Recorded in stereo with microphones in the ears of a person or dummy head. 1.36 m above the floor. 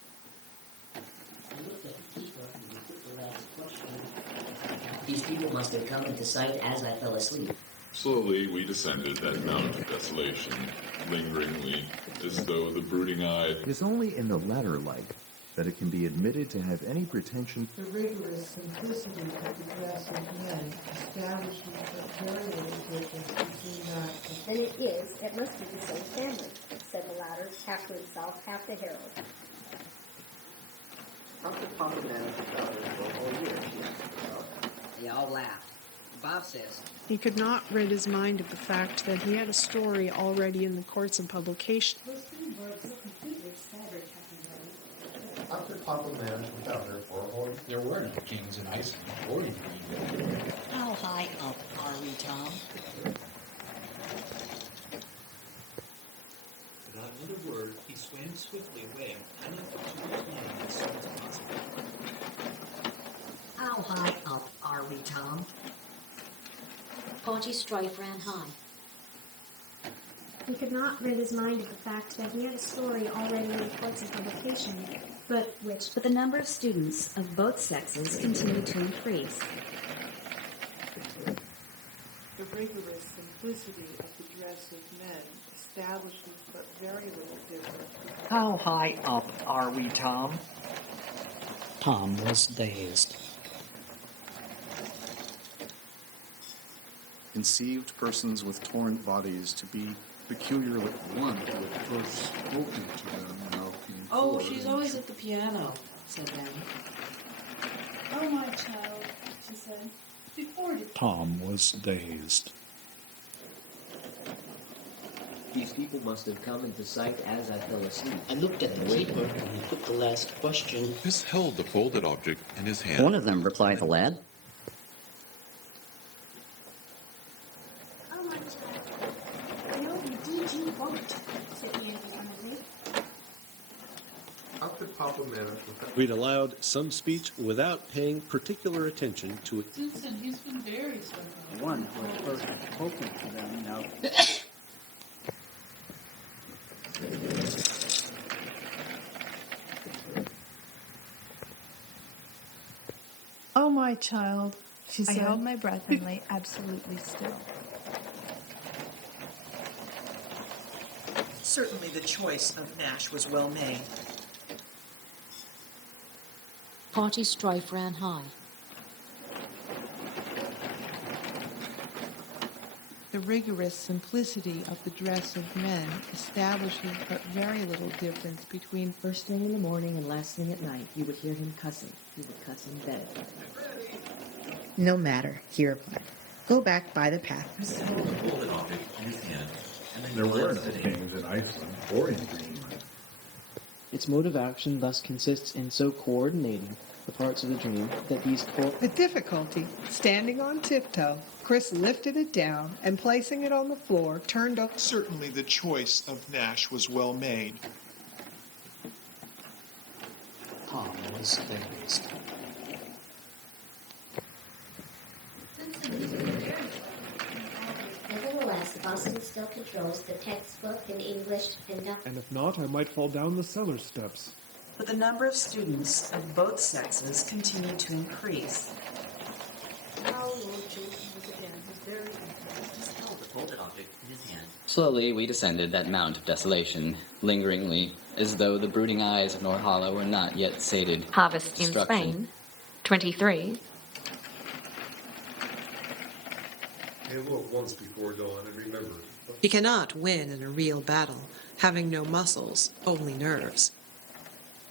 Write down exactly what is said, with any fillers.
These people must have come into sight as I fell asleep. Slowly we descended that mount of desolation, lingeringly, as though the brooding eye... It is only in the latter light that it can be admitted to have any pretension... The rigorous simplicity of the dress of men establishes a very little difference between that... And it is, it must be the same family, said the latter, half to himself, half to Harold. How could Papa manage to cover for a whole year? They all laughed. Bob says... He could not rid his mind of the fact that he had a story already in the courts of publication. How could Papa manage without her for a whole year? There were no kings in Iceland or in Greenland. How high up are we, Tom? Without another word, he swam swiftly away, unable to explain as soon as possible. How high up are we, Tom? Paunchy's strife ran high. He could not rid his mind of the fact that he had a story already in the courts of publication, but which... But the number of students of both sexes continued to increase. The rigorous simplicity of the dress of men establishes but very little difference. How high up are we, Tom? Tom was dazed. Conceived persons with torn bodies to be peculiarly one who had first spoken to them now came Oh, she's always at the piano, said Annie. Oh, my child, she said. Before it... Tom was dazed. These people must have come into sight as I fell asleep. I looked at the keeper and put the last question. This held the folded object in his hand. One of them, replied the lad. Read aloud some speech without paying particular attention to it. Susan, he's been very certain. The one who had first spoken to them now. Oh, my child, she said. I held my breath and lay absolutely still. Certainly the choice of Nash was well made. Paunchy's strife ran high. The rigorous simplicity of the dress of men establishes but very little difference between first thing in the morning and last thing at night. You would hear him cussing. He would cuss in bed. No matter, he replied. Go back by the path. There were no kings in Iceland or in Greenland. Its mode of action thus consists in so coordinating the parts of the dream that these... Co- With difficulty, standing on tiptoe, Chris lifted it down and placing it on the floor, turned up... Certainly the choice of Nash was well made. Tom was dazed. Nevertheless, Boston still controls the textbook in English and not... And if not, I might fall down the cellar steps. But the number of students of both sexes continued to increase. Now Lord Jason was again very interested. He held the folded object in his hand. Slowly we descended that mount of desolation, lingeringly, as though the brooding eyes of Norhala were not yet sated. Harvest in Spain, twenty-three. He awoke once before dawn and remembered. He cannot win in a real battle, having no muscles, only nerves.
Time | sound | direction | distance
1.5 | a woman speaking | 70° right (ahead or behind) | 8.5 m
5.1 | a man speaking | 75° right (ahead or behind) | 5.5 m
7.9 | a man speaking | 40° left (ahead or behind) | 2.5 m
13.7 | a man speaking | 55° right (ahead or behind) | 0.6 m
17.8 | a woman speaking | 30° right (ahead or behind) | 6.5 m
24.5 | a woman speaking | 15° left (ahead or behind) | 2.5 m
31.4 | a man speaking | 35° right (ahead or behind) | 6.5 m
35.0 | a man speaking | 65° left (ahead or behind) | 5 m
37.1 | a woman speaking | 55° left (ahead or behind) | 0.6 m
42.0 | a woman speaking | 10° right (ahead or behind) | 8.5 m
45.5 | a man speaking | 35° right (ahead or behind) | 9 m
47.7 | a man speaking | 45° right (ahead or behind) | 4 m
50.7 | a man speaking | 35° left (ahead or behind) | 2 m
56.9 | a man speaking | 50° right (ahead or behind) | 4.5 m
63.6 | a man speaking | 75° left (ahead or behind) | 4.5 m
67.2 | a woman speaking | 5° right (ahead or behind) | 3 m
70.5 | a woman speaking | 45° right (ahead or behind) | 6 m
76.0 | a woman speaking | 60° left (ahead or behind) | 1.2 m
82.4 | a woman speaking | 40° right (ahead or behind) | 2.5 m
88.3 | a man speaking | 10° left (ahead or behind) | 1.7 m
91.8 | a man speaking | 35° right (ahead or behind) | 0.8 m
97.3 | a man speaking | 70° right (ahead or behind) | 0.9 m
101.0 | a man speaking | 75° right (ahead or behind) | 2.5 m
104.1 | a woman speaking | 70° right (ahead or behind) | 3.5 m
108.1 | a woman speaking | 50° right (ahead or behind) | 6 m
111.0 | a man speaking | 40° right (ahead or behind) | 0.6 m
115.5 | a man speaking | 90° left | 1.8 m
118.3 | a woman speaking | 45° left (ahead or behind) | 4.5 m
121.0 | a man speaking | 50° left (ahead or behind) | 0.6 m
123.0 | a man speaking | 40° right (ahead or behind) | 0.5 m
128.1 | a woman speaking | 90° left | 4 m
129.8 | a woman speaking | 20° left (ahead or behind) | 7.5 m
134.6 | a man speaking | 75° right (ahead or behind) | 4.5 m
136.0 | a man speaking | 35° right (ahead or behind) | 0.5 m
139.7 | a woman speaking | 50° right (ahead or behind) | 9 m
141.5 | a man speaking | 10° left (ahead or behind) | 1.1 m
144.0 | a sneeze | 5° right (ahead or behind) | 2.5 m
147.3 | crushing | 75° left (ahead or behind) | 6 m
153.6 | a woman speaking | 40° right (ahead or behind) | 0.8 m
155.1 | a woman speaking | 50° left (ahead or behind) | 0.8 m
161.4 | a man speaking | 85° right | 2.5 m
166.9 | a woman speaking | 30° right (ahead or behind) | 0.8 m
173.1 | a woman speaking | 65° left (ahead or behind) | 0.9 m
179.0 | a woman speaking | 50° left (ahead or behind) | 1.0 m
183.4 | a man speaking | 90° right | 8 m
184.8 | a man speaking | 40° right (ahead or behind) | 0.5 m
187.6 | a man speaking | 85° right | 6.5 m
190.1 | a man speaking | 10° right (ahead or behind) | 2.5 m
193.9 | a man speaking | 25° left (ahead or behind) | 0.6 m
198.8 | a woman speaking | 50° left (ahead or behind) | 1.0 m
204.8 | a man speaking | 45° left (ahead or behind) | 1.2 m
210.7 | a man speaking | 25° right (ahead or behind) | 2.5 m
215.5 | a woman speaking | 75° right (ahead or behind) | 5.5 m
218.1 | a woman speaking | 50° right (ahead or behind) | 10 m
222.1 | a man speaking | 45° right (ahead or behind) | 0.6 m
224.8 | a woman speaking | 90° left | 3.5 m
230.0 | a woman speaking | 20° right (ahead or behind) | 5.5 m
232.8 | a man speaking | 70° right (ahead or behind) | 4 m
234.7 | a man speaking | 30° left (ahead or behind) | 1.1 m
241.1 | a woman speaking | centre (ahead or behind) | 1.0 m
247.1 | a man speaking | 85° right | 5.5 m
249.4 | a woman speaking | 60° right (ahead or behind) | 0.8 m